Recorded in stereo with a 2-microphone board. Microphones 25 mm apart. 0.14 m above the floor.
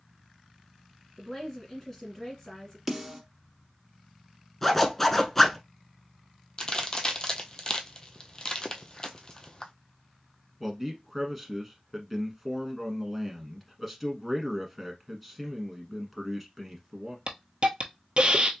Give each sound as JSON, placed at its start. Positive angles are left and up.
{"t": 1.2, "sound": "a woman speaking", "side_deg": 20, "distance_m": 1.6}
{"t": 2.9, "sound": "a snare drum", "side_deg": -5, "distance_m": 1.5}
{"t": 4.6, "sound": "a zipper", "side_deg": 15, "distance_m": 0.7}
{"t": 6.6, "sound": "a crack", "side_deg": 35, "distance_m": 0.6}
{"t": 10.6, "sound": "a man speaking", "side_deg": 0, "distance_m": 1.1}
{"t": 17.3, "sound": "a hiss", "side_deg": -45, "distance_m": 0.7}